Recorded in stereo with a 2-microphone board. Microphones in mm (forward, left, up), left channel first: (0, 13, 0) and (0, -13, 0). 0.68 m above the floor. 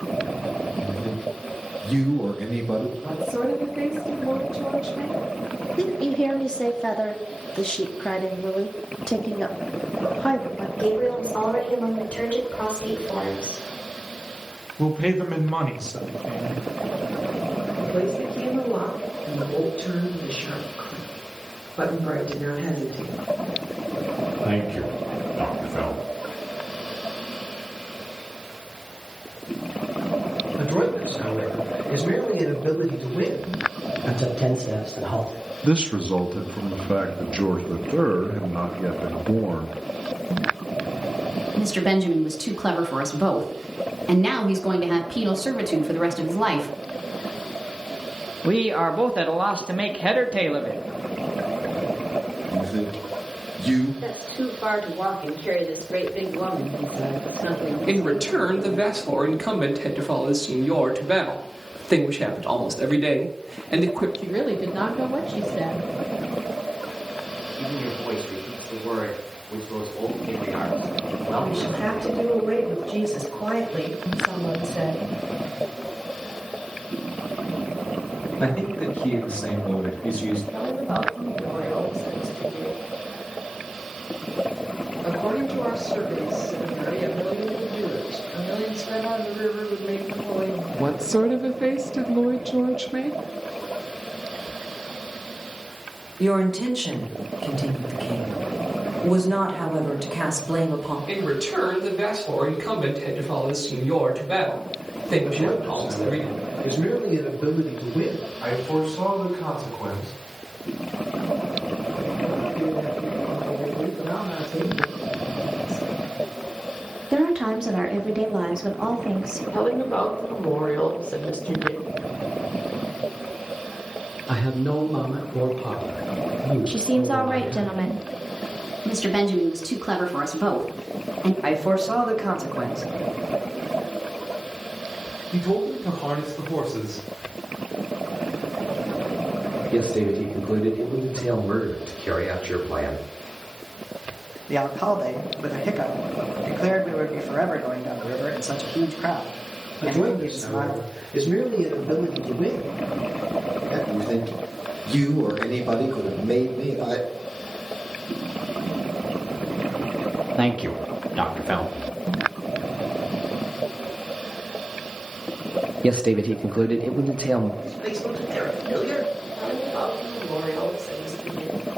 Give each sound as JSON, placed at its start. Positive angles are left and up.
{"t": 0.8, "sound": "a man speaking", "side_deg": 15, "distance_m": 3.0}
{"t": 3.0, "sound": "a woman speaking", "side_deg": -15, "distance_m": 3.5}
{"t": 5.8, "sound": "a woman speaking", "side_deg": 30, "distance_m": 0.9}
{"t": 10.8, "sound": "a woman speaking", "side_deg": 60, "distance_m": 3.0}
{"t": 14.8, "sound": "a man speaking", "side_deg": 30, "distance_m": 0.9}
{"t": 17.8, "sound": "a woman speaking", "side_deg": 50, "distance_m": 2.5}
{"t": 24.4, "sound": "a man speaking", "side_deg": 10, "distance_m": 1.4}
{"t": 30.6, "sound": "a man speaking", "side_deg": 65, "distance_m": 2.5}
{"t": 34.1, "sound": "a man speaking", "side_deg": 25, "distance_m": 1.8}
{"t": 35.6, "sound": "a man speaking", "side_deg": -40, "distance_m": 0.7}
{"t": 41.6, "sound": "a woman speaking", "side_deg": 0, "distance_m": 1.1}
{"t": 48.4, "sound": "a man speaking", "side_deg": -45, "distance_m": 0.6}
{"t": 52.5, "sound": "a man speaking", "side_deg": -15, "distance_m": 1.4}
{"t": 54.0, "sound": "a woman speaking", "side_deg": -60, "distance_m": 1.4}
{"t": 57.9, "sound": "a man speaking", "side_deg": 5, "distance_m": 1.0}
{"t": 64.2, "sound": "a woman speaking", "side_deg": -25, "distance_m": 0.6}
{"t": 67.6, "sound": "a man speaking", "side_deg": -50, "distance_m": 1.5}
{"t": 71.4, "sound": "a woman speaking", "side_deg": -10, "distance_m": 4.0}
{"t": 78.4, "sound": "a man speaking", "side_deg": 60, "distance_m": 2.5}
{"t": 80.5, "sound": "a woman speaking", "side_deg": 0, "distance_m": 3.5}
{"t": 85.0, "sound": "a woman speaking", "side_deg": 30, "distance_m": 1.4}
{"t": 90.7, "sound": "a woman speaking", "side_deg": -20, "distance_m": 0.6}
{"t": 96.2, "sound": "a woman speaking", "side_deg": 0, "distance_m": 1.7}
{"t": 101.1, "sound": "a man speaking", "side_deg": -10, "distance_m": 3.5}
{"t": 105.2, "sound": "a man speaking", "side_deg": 75, "distance_m": 2.0}
{"t": 108.4, "sound": "a man speaking", "side_deg": -20, "distance_m": 3.5}
{"t": 112.2, "sound": "a man speaking", "side_deg": 25, "distance_m": 2.0}
{"t": 117.1, "sound": "a woman speaking", "side_deg": -20, "distance_m": 0.9}
{"t": 119.5, "sound": "a woman speaking", "side_deg": 70, "distance_m": 1.5}
{"t": 124.3, "sound": "a man speaking", "side_deg": 30, "distance_m": 1.5}
{"t": 126.7, "sound": "a woman speaking", "side_deg": -35, "distance_m": 0.8}
{"t": 128.8, "sound": "a woman speaking", "side_deg": -20, "distance_m": 1.0}
{"t": 131.4, "sound": "a man speaking", "side_deg": -25, "distance_m": 1.0}
{"t": 135.3, "sound": "a man speaking", "side_deg": 0, "distance_m": 1.2}
{"t": 139.7, "sound": "a man speaking", "side_deg": -35, "distance_m": 1.6}
{"t": 144.5, "sound": "a man speaking", "side_deg": -25, "distance_m": 1.0}
{"t": 149.8, "sound": "a man speaking", "side_deg": -45, "distance_m": 3.0}
{"t": 153.9, "sound": "a man speaking", "side_deg": -15, "distance_m": 1.5}
{"t": 160.4, "sound": "a man speaking", "side_deg": -35, "distance_m": 0.8}
{"t": 165.8, "sound": "a man speaking", "side_deg": -40, "distance_m": 0.6}
{"t": 167.6, "sound": "a man speaking", "side_deg": 35, "distance_m": 2.0}
{"t": 169.3, "sound": "a woman speaking", "side_deg": -5, "distance_m": 4.0}